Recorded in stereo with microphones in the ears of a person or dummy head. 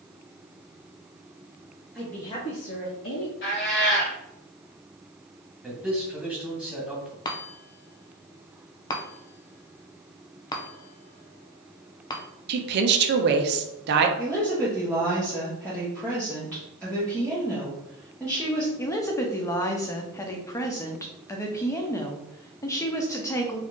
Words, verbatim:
She pinched her waist, died. Elizabeth Eliza had a present of a piano, and she was Elizabeth Eliza had a present of a piano, and she was to take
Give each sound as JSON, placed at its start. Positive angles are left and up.
{"t": 1.9, "sound": "a woman speaking", "side_deg": 0, "distance_m": 1.3}
{"t": 3.4, "sound": "a cat meowing", "side_deg": 40, "distance_m": 1.9}
{"t": 5.6, "sound": "a man speaking", "side_deg": -5, "distance_m": 1.3}
{"t": 7.2, "sound": "a chime", "side_deg": 20, "distance_m": 0.7}
{"t": 12.5, "sound": "a woman speaking", "side_deg": -55, "distance_m": 0.8}
{"t": 14.2, "sound": "a woman speaking", "side_deg": 5, "distance_m": 1.3}
{"t": 18.8, "sound": "a woman speaking", "side_deg": 15, "distance_m": 0.7}